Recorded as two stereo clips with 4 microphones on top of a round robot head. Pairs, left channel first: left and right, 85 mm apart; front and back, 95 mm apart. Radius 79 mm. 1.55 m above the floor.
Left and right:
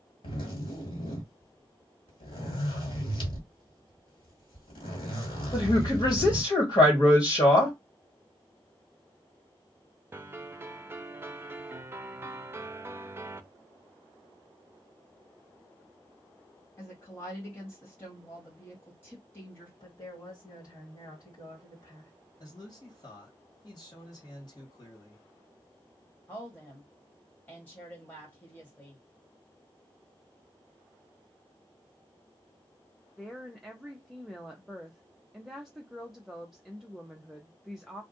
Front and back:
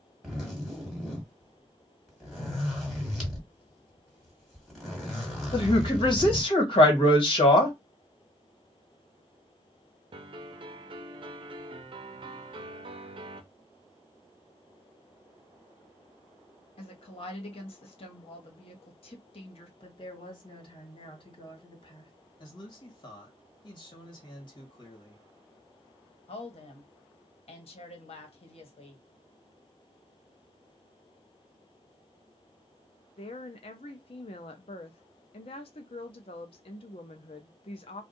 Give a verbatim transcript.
But who could resist her? Cried Rose Shaw. As it collided against the stone wall, the vehicle tipped dangerously. But there was no time now to go out of the path. As Lucy thought, he'd shown his hand too clearly. Hold him. And Sheridan laughed hideously. They are in every female at birth, and as the girl develops into womanhood, these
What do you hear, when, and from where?
0.2 s a zipper: 90° left, 1.9 m
5.5 s a woman speaking: 30° left, 1.7 m
10.1 s a piano: 155° right, 0.6 m
16.8 s a woman speaking: 20° left, 1.3 m
19.8 s a woman speaking: 30° left, 1.7 m
22.4 s a man speaking: 30° left, 1.8 m
26.3 s a woman speaking: 15° left, 1.3 m
33.2 s a woman speaking: straight ahead, 0.6 m